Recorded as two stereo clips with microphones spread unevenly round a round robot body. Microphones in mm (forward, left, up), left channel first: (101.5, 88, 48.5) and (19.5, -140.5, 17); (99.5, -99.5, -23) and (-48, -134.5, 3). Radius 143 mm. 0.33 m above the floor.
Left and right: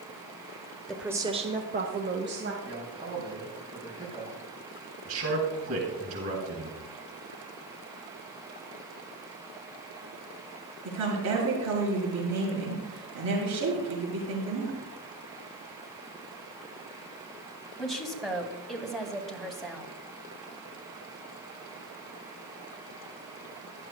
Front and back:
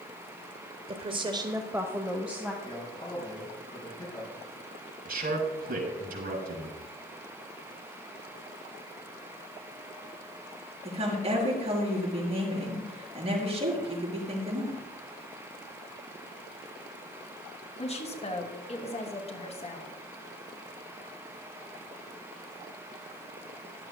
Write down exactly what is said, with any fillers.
The procession of buffaloes. A sharp click interrupted him. Become every color you could be naming, and every shape you could be thinking of. When she spoke, it was as if to herself.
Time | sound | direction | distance
0.9 | a woman speaking | 170° left | 1.0 m
2.6 | a man speaking | 45° right | 5.5 m
5.0 | a man speaking | 140° right | 5 m
10.8 | a woman speaking | 115° right | 6 m
17.8 | a woman speaking | 20° right | 2.5 m